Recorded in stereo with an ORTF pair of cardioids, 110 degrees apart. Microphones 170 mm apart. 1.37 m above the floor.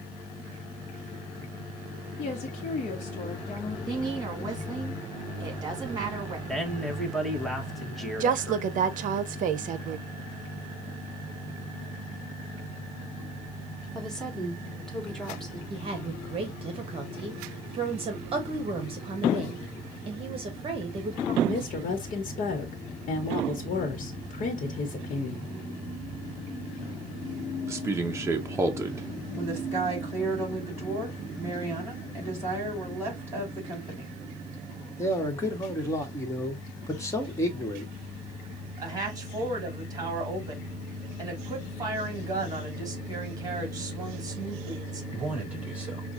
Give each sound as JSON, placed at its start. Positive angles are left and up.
{"t": 2.2, "sound": "a woman speaking", "azimuth_deg": 40, "distance_m": 1.1}
{"t": 3.9, "sound": "a woman speaking", "azimuth_deg": -25, "distance_m": 2.5}
{"t": 6.5, "sound": "a man speaking", "azimuth_deg": 0, "distance_m": 1.3}
{"t": 8.2, "sound": "a woman speaking", "azimuth_deg": -60, "distance_m": 0.7}
{"t": 13.9, "sound": "a woman speaking", "azimuth_deg": 5, "distance_m": 2.0}
{"t": 15.7, "sound": "a woman speaking", "azimuth_deg": -35, "distance_m": 1.1}
{"t": 21.4, "sound": "a woman speaking", "azimuth_deg": 50, "distance_m": 1.2}
{"t": 27.7, "sound": "a man speaking", "azimuth_deg": -15, "distance_m": 0.8}
{"t": 29.4, "sound": "a woman speaking", "azimuth_deg": -15, "distance_m": 4.0}
{"t": 35.0, "sound": "a man speaking", "azimuth_deg": 20, "distance_m": 1.6}
{"t": 38.8, "sound": "a woman speaking", "azimuth_deg": -25, "distance_m": 2.5}
{"t": 45.1, "sound": "a man speaking", "azimuth_deg": -10, "distance_m": 4.0}